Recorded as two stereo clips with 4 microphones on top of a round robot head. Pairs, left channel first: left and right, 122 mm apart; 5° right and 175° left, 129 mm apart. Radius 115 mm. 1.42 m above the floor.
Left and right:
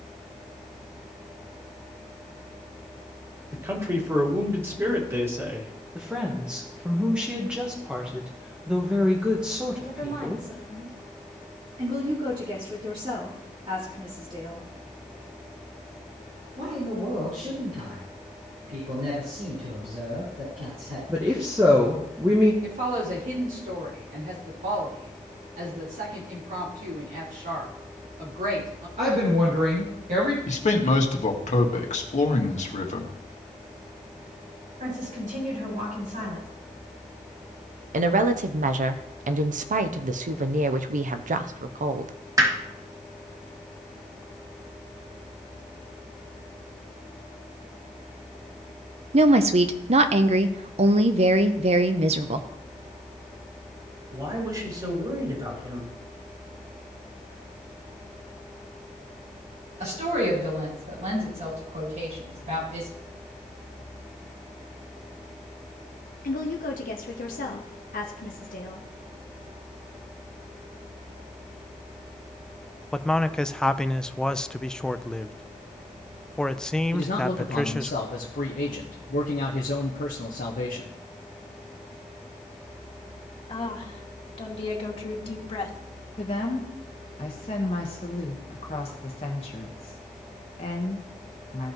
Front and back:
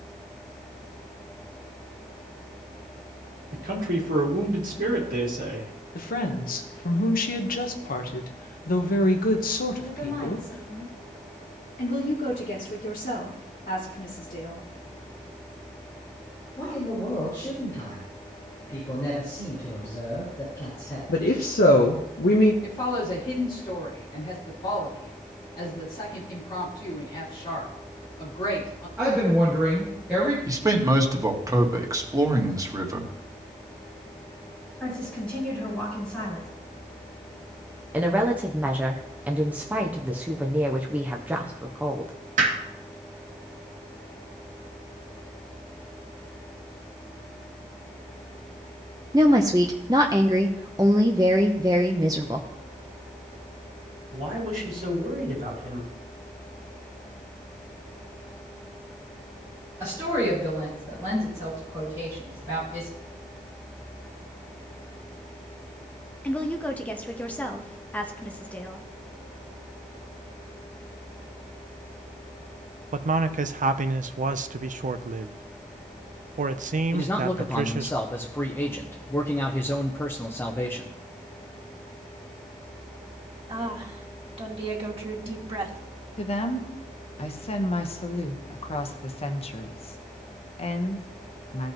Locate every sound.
3.5 s a man speaking: 160° right, 3 m
6.0 s a woman speaking: 5° right, 1.1 m
9.8 s a woman speaking: 90° right, 4.5 m
11.8 s a woman speaking: 35° right, 2.5 m
16.6 s a man speaking: 80° right, 4.5 m
21.1 s a woman speaking: 15° right, 0.8 m
22.6 s a woman speaking: 70° right, 3 m
29.0 s a woman speaking: 105° right, 2.5 m
30.5 s a man speaking: 110° left, 1.7 m
34.8 s a woman speaking: 90° right, 6 m
37.9 s a woman speaking: 105° right, 0.6 m
42.4 s hammering: 155° right, 2.5 m
49.1 s a woman speaking: 115° right, 0.5 m
54.1 s a woman speaking: 145° right, 4 m
59.8 s a woman speaking: 115° right, 5.5 m
66.2 s a woman speaking: 70° left, 0.7 m
72.9 s a man speaking: 175° left, 0.7 m
76.9 s a man speaking: 65° left, 0.8 m
83.5 s a woman speaking: 130° left, 2.5 m
86.2 s a woman speaking: 35° left, 1.1 m